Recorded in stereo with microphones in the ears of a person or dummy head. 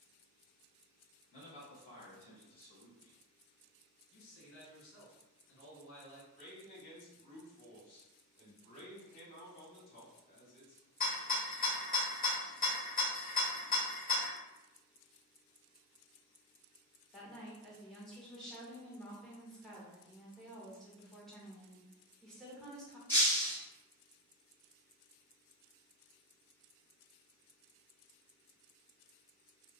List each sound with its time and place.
1.3 s a man speaking: 40° left (ahead or behind), 1.3 m
4.1 s a man speaking: 70° left (ahead or behind), 1.8 m
6.3 s a man speaking: 70° left (ahead or behind), 1.9 m
11.0 s a rattle: 45° left (ahead or behind), 1.0 m
17.1 s a woman speaking: centre (ahead or behind), 0.9 m
23.1 s breaking glass: 10° left (ahead or behind), 1.3 m